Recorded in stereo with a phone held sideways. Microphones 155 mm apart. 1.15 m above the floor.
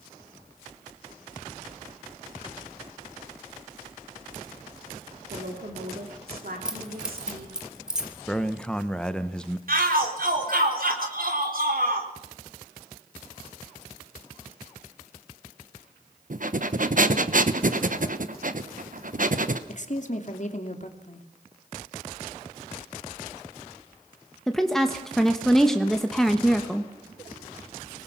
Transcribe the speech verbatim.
Brian Conrad and his... Ow! Ow! Ow! Ow! Ow! Excuse me for leaving you abruptly. The prince asked for an explanation of this apparent miracle.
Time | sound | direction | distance
5.3 | a woman speaking | 70° right (ahead or behind) | 2 m
6.7 | keys jangling | 5° right (ahead or behind) | 1.8 m
8.3 | a man speaking | 5° left (ahead or behind) | 1.1 m
9.7 | a shout | 65° right (ahead or behind) | 4 m
16.3 | breathing | 60° right (ahead or behind) | 1.0 m
19.7 | a woman speaking | 50° left (ahead or behind) | 2 m
24.5 | a woman speaking | centre (ahead or behind) | 1.1 m